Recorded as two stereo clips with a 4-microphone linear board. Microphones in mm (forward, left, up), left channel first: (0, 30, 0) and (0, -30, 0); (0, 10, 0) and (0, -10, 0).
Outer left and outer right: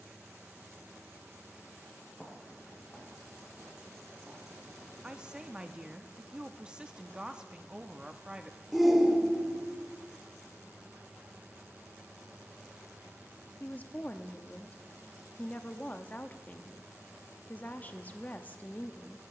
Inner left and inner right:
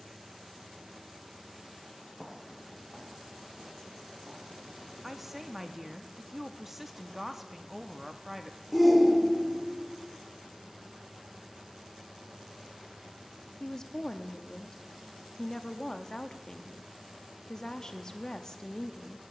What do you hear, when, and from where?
2.1 s footsteps: 15° left (ahead or behind), 4.5 m; by 4.9 s centre (ahead or behind), 6.5 m
5.0 s a woman speaking: 15° right (ahead or behind), 0.5 m
8.7 s a shout: 5° right (ahead or behind), 1.5 m
13.6 s a woman speaking: 25° left (ahead or behind), 0.6 m